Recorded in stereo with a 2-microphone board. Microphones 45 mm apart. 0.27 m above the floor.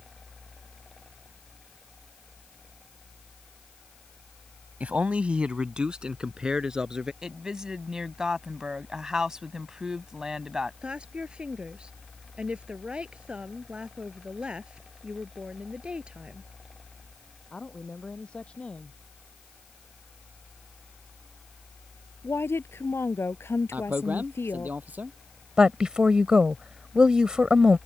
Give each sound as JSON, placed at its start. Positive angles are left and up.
{"t": 4.8, "sound": "a man speaking", "side_deg": -30}
{"t": 7.2, "sound": "a woman speaking", "side_deg": -15}
{"t": 10.8, "sound": "a woman speaking", "side_deg": -25}
{"t": 17.5, "sound": "a man speaking", "side_deg": 20}
{"t": 22.2, "sound": "a woman speaking", "side_deg": 65}
{"t": 23.7, "sound": "a man speaking", "side_deg": -40}
{"t": 25.6, "sound": "a woman speaking", "side_deg": -20}